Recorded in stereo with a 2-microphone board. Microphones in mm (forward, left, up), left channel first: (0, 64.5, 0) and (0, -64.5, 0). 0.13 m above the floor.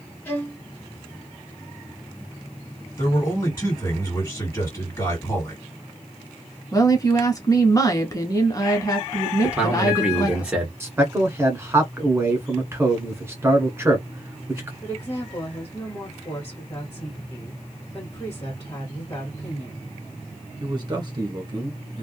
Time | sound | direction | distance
0.2 | a violin | 20° left (ahead or behind) | 1.7 m
3.0 | a man speaking | 25° left (ahead or behind) | 2.5 m
6.7 | a woman speaking | 30° left (ahead or behind) | 1.2 m
9.4 | a man speaking | 10° right (ahead or behind) | 1.6 m
10.8 | a man speaking | 20° right (ahead or behind) | 1.1 m
14.8 | a woman speaking | 30° left (ahead or behind) | 1.8 m
20.6 | a man speaking | 35° right (ahead or behind) | 1.3 m